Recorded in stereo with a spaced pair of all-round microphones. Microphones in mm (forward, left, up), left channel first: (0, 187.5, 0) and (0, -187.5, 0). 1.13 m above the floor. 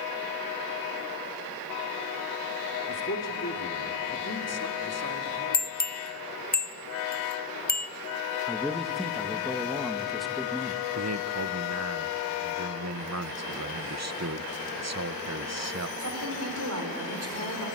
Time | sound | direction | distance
2.9 | a man speaking | 45° left (ahead or behind) | 2.5 m
5.5 | a bell | 25° left (ahead or behind) | 0.5 m
8.5 | a man speaking | centre (ahead or behind) | 1.5 m
10.9 | a man speaking | 45° right (ahead or behind) | 0.8 m
16.0 | a woman speaking | 50° right (ahead or behind) | 5 m